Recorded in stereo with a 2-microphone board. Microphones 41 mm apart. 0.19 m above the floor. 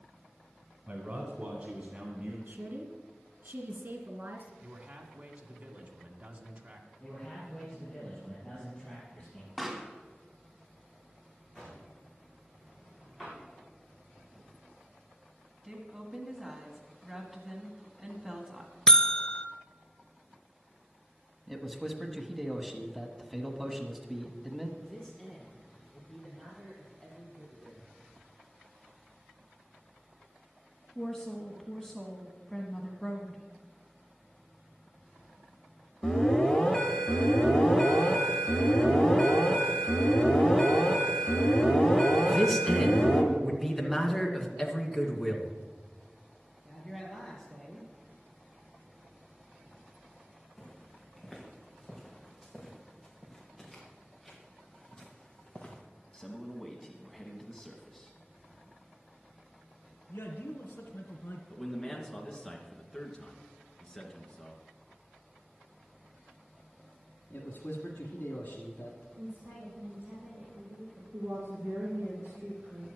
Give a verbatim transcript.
My Rav thought she was down here. Trudy, she can save the lives. You were halfway to the village when a dozen tractors. You were halfway to the village when a dozen tractors came. Dick opened his eyes, rubbed them, and felt up. It was whispered to Hideyoshi that the fatal potion was to be administered. This end would be the matter of every good living. Poor soul, poor soul, grandmother groaned. This end would be the matter of every good will. Got here at last, eh? Assemble an away team. We're heading to the surface. The idea of such mental blank. But when the man saw this sight for the third time, he said to himself, it was whispered to Hideyoshi that in spite of an antenna, he walks very near the street creek.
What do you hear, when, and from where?
0.9 s a man speaking: 35° right (ahead or behind), 2 m; by 2.4 s 30° right (ahead or behind), 2 m
2.5 s a woman speaking: 55° right (ahead or behind), 2.5 m
4.6 s a man speaking: 40° right (ahead or behind), 2 m
7.0 s a man speaking: 20° left (ahead or behind), 6.5 m
9.6 s a pop: 5° right (ahead or behind), 1.5 m
11.6 s a drawer: 10° right (ahead or behind), 5.5 m
15.6 s a woman speaking: 20° right (ahead or behind), 1.7 m
18.9 s a buzzer: 20° left (ahead or behind), 0.6 m
21.5 s a man speaking: 10° right (ahead or behind), 1.1 m
24.8 s a man speaking: 10° left (ahead or behind), 5 m
30.9 s a woman speaking: 15° left (ahead or behind), 1.2 m
36.0 s an alarm: 20° left (ahead or behind), 2 m
42.2 s a man speaking: 10° left (ahead or behind), 1.8 m
46.6 s a man speaking: 10° left (ahead or behind), 4.5 m
50.6 s footsteps: centre (ahead or behind), 7 m; by 55.8 s 30° left (ahead or behind), 2.5 m
56.1 s a man speaking: 15° left (ahead or behind), 1.1 m
60.1 s a man speaking: 55° left (ahead or behind), 2.5 m
61.5 s a man speaking: 20° left (ahead or behind), 2 m
67.3 s a man speaking: 50° left (ahead or behind), 1.5 m
69.2 s a woman speaking: 60° right (ahead or behind), 5.5 m
71.1 s a woman speaking: 45° right (ahead or behind), 4 m